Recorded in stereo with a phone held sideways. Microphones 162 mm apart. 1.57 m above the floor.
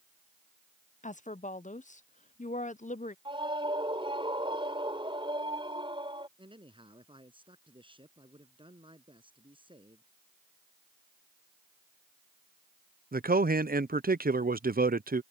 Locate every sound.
1.0 s a woman speaking: 50° left (ahead or behind)
3.2 s a scream: 30° right (ahead or behind)
6.4 s a man speaking: 30° right (ahead or behind)
13.1 s a man speaking: 65° right (ahead or behind)